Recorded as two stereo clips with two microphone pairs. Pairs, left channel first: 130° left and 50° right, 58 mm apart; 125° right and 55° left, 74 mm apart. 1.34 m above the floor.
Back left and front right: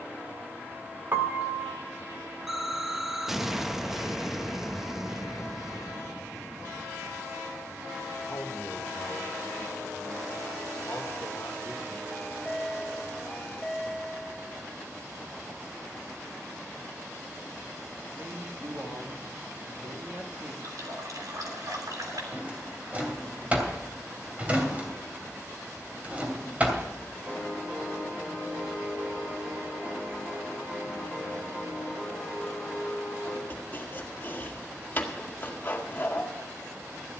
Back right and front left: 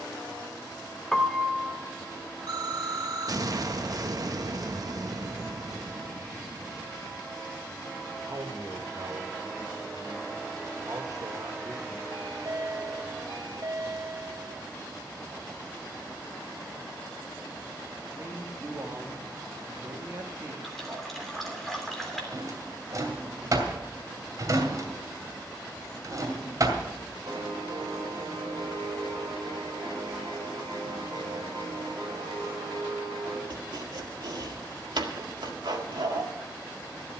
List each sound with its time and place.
1.1 s a piano: 40° right, 1.1 m
2.5 s an explosion: 35° left, 0.8 m
8.3 s a man speaking: 100° left, 1.6 m
12.1 s a chime: 35° left, 1.3 m
18.2 s a man speaking: straight ahead, 2.5 m
20.6 s a running tap: 40° right, 3 m
22.3 s a drawer: 15° left, 2.5 m
27.3 s a piano: 20° left, 7.5 m
33.5 s chopping: 70° left, 1.9 m